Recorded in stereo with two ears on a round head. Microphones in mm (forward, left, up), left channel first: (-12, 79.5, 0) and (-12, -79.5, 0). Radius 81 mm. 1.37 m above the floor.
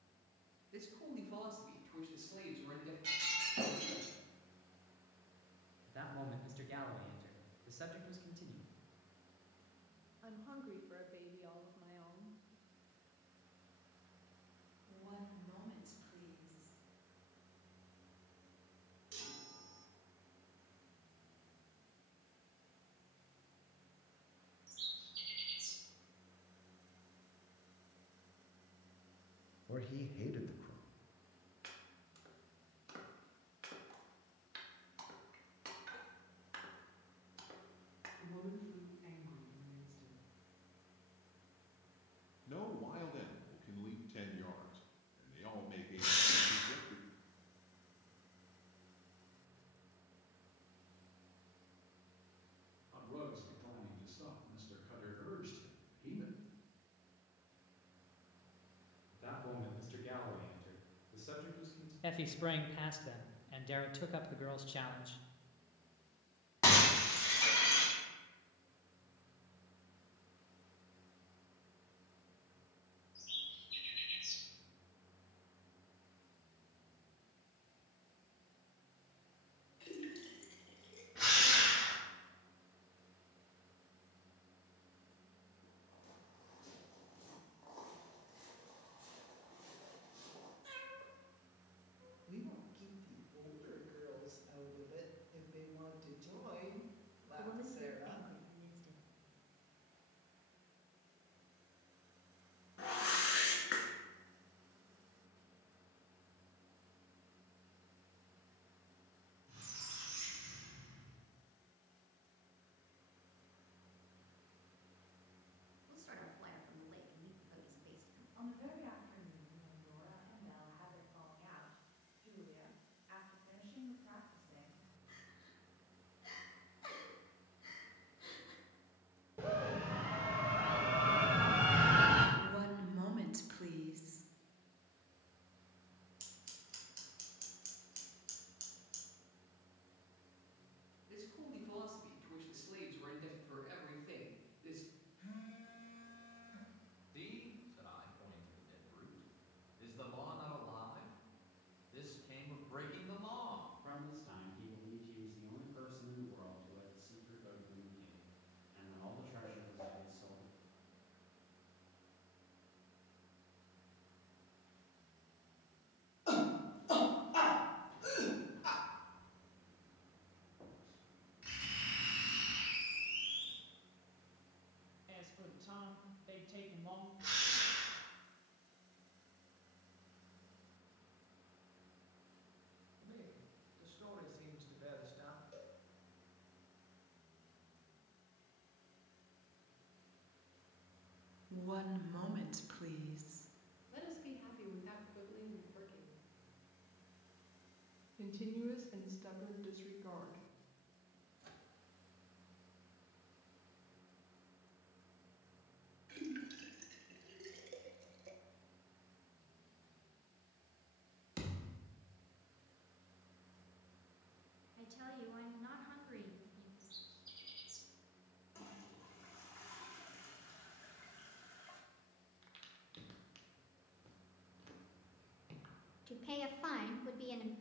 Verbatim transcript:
This holy philosophy to which the slaves were indifferent. At that moment Mister Galloway entered. The subject was continued. I'm hungry for a baby all of my own. One moment, please. For he hated the crow. The woman flew angry in an instant. No wild animal can leap ten yards, and they all make a trajectory. Hot Rug was declining to stop. Mister Cutter urged him vehemently. At that moment Mister Galloway entered. The subject was continued. Effie sprang past them, and Darrett took up the girl's challenge. We won't keep the older girls out of it if they want to join, laughed Sarah. The woman flew angry in an instant. We'll start our flare from the lake and meet the ponies at base camp. On the very afternoon when Nora and Belle had their falling out, Julia, after finishing with practicing, One moment, please. This holy philosophy to which the slaves were indifferent for everything, this... See, said I, pointing to the dead brute. Is the law not alive? This came of breaking the law. From this time, he believed he was the only person in the world who had the secret of the Moon Cave, and that all the treasure was at his sole command. As for the time, they'd taken long. Me, the story seems to bear the stamp. One moment, please. Let us be happy without quibbling and quirking. Continuous and stubborn disregard. I tell you, I'm not hungry. You... To pay a fine would be an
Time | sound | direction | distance
0.7 | a man speaking | 65° right (ahead or behind) | 1.1 m
3.0 | breaking glass | 65° right (ahead or behind) | 2.5 m
5.9 | a man speaking | 60° right (ahead or behind) | 1.1 m
10.2 | a woman speaking | 15° right (ahead or behind) | 0.7 m
14.9 | a woman speaking | 45° right (ahead or behind) | 3 m
19.1 | a chime | 75° right (ahead or behind) | 1.0 m
24.7 | a bird | 80° right | 1.4 m
29.7 | a man speaking | 55° left (ahead or behind) | 0.5 m
31.6 | chopping | 55° right (ahead or behind) | 1.1 m
38.2 | a woman speaking | 55° right (ahead or behind) | 2.5 m
42.5 | a man speaking | 35° left (ahead or behind) | 0.6 m
46.0 | a drill | 30° left (ahead or behind) | 1.4 m
52.9 | a man speaking | 85° right | 3.5 m
59.1 | a man speaking | 40° left (ahead or behind) | 1.2 m
62.0 | a man speaking | 30° left (ahead or behind) | 0.5 m
66.6 | breaking glass | 20° left (ahead or behind) | 2.5 m
73.2 | a bird | 40° left (ahead or behind) | 2.5 m
79.8 | a splash | 30° left (ahead or behind) | 0.9 m
81.2 | a drill | centre (ahead or behind) | 3.5 m
85.6 | footsteps | 40° left (ahead or behind) | 2 m
90.6 | a cat meowing | 30° right (ahead or behind) | 1.3 m
92.3 | a woman speaking | 40° right (ahead or behind) | 1.3 m
97.4 | a woman speaking | 70° right (ahead or behind) | 0.7 m
102.8 | a whoosh | 65° left (ahead or behind) | 1.4 m
109.5 | a squeak | 45° right (ahead or behind) | 2.5 m
115.9 | a woman speaking | 70° right (ahead or behind) | 1.0 m
118.3 | a woman speaking | 55° right (ahead or behind) | 2.5 m
125.1 | crying | 25° left (ahead or behind) | 1.0 m
129.4 | a scream | 10° right (ahead or behind) | 0.8 m
132.4 | a woman speaking | 55° right (ahead or behind) | 0.8 m
136.2 | scissors | 50° right (ahead or behind) | 1.4 m
141.1 | a man speaking | 75° right (ahead or behind) | 2 m
145.2 | a phone buzzing | 45° left (ahead or behind) | 1.4 m
147.1 | a man speaking | 20° left (ahead or behind) | 1.6 m
153.8 | a man speaking | 40° right (ahead or behind) | 1.8 m
159.4 | a whoosh | 20° left (ahead or behind) | 1.2 m
166.3 | a shout | 35° left (ahead or behind) | 2 m
169.2 | writing | 10° right (ahead or behind) | 2 m
175.1 | a woman speaking | 20° right (ahead or behind) | 0.9 m
177.2 | a drill | 70° right (ahead or behind) | 2 m
183.0 | a man speaking | 80° right | 1.2 m
185.5 | a cowbell | 35° right (ahead or behind) | 1.5 m
191.5 | a woman speaking | 85° right | 0.7 m
193.9 | a woman speaking | 45° left (ahead or behind) | 1.4 m
198.2 | a woman speaking | 15° right (ahead or behind) | 1.1 m
201.4 | a microwave | 50° right (ahead or behind) | 0.7 m
206.1 | a splash | 50° right (ahead or behind) | 0.6 m
211.4 | a thud | 50° right (ahead or behind) | 1.0 m
214.8 | a woman speaking | 65° right (ahead or behind) | 0.8 m
216.8 | a bird | 20° right (ahead or behind) | 1.0 m
218.6 | a toilet flushing | 15° left (ahead or behind) | 1.2 m
222.4 | a crack | 35° right (ahead or behind) | 0.8 m
226.1 | a woman speaking | 5° left (ahead or behind) | 0.9 m